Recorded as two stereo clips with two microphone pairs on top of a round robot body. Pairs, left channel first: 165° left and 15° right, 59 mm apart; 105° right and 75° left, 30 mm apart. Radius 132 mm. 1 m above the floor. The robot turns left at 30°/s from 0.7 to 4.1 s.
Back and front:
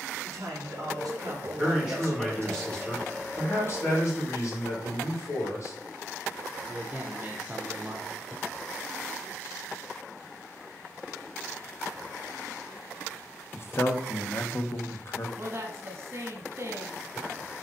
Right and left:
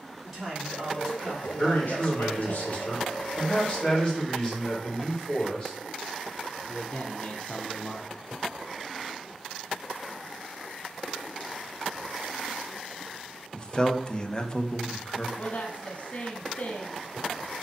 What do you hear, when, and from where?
0.2 s a man speaking: 10° right, 3.5 m; by 2.5 s 65° right, 3.5 m
1.6 s a man speaking: 85° right, 3.5 m; by 6.6 s 160° right, 3.5 m
6.7 s a man speaking: 80° right, 1.0 m
13.5 s a man speaking: 155° right, 1.2 m
15.4 s a woman speaking: 60° right, 1.6 m